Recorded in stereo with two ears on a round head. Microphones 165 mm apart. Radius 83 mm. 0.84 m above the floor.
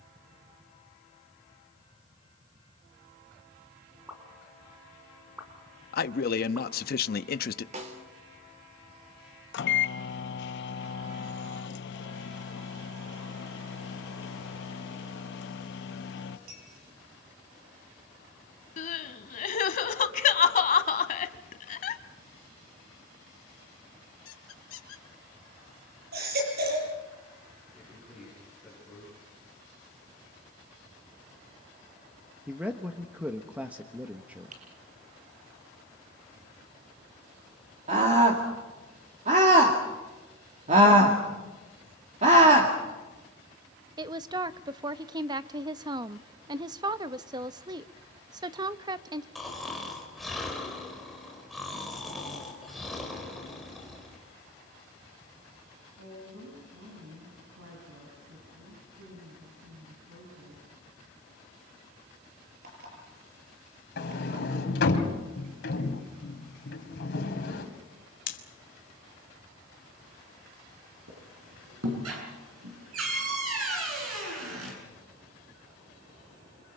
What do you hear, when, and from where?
4.1 s a pop: 5° right (ahead or behind), 3 m
5.9 s a man speaking: 50° left (ahead or behind), 0.8 m
7.7 s a snare drum: 40° right (ahead or behind), 3 m
9.5 s a microwave: 60° left (ahead or behind), 0.7 m
16.5 s a clink: 50° right (ahead or behind), 8 m
18.8 s crying: 45° left (ahead or behind), 1.2 m
24.2 s a squeak: 85° left, 5.5 m
26.1 s a baby crying: 55° right (ahead or behind), 6 m
27.7 s a man speaking: 5° right (ahead or behind), 9.5 m
32.5 s a man speaking: 10° right (ahead or behind), 1.2 m
34.5 s typing on a keyboard: 40° right (ahead or behind), 6 m
37.9 s a scream: 40° right (ahead or behind), 2 m
44.0 s a woman speaking: 20° right (ahead or behind), 0.6 m
49.4 s snoring: centre (ahead or behind), 4.5 m
56.0 s a woman speaking: 70° right (ahead or behind), 6.5 m
62.6 s an alarm clock: 50° right (ahead or behind), 9 m
64.0 s a sliding door: 60° left (ahead or behind), 3 m
68.3 s scissors: 45° left (ahead or behind), 2.5 m
71.1 s a squeak: 85° right, 8 m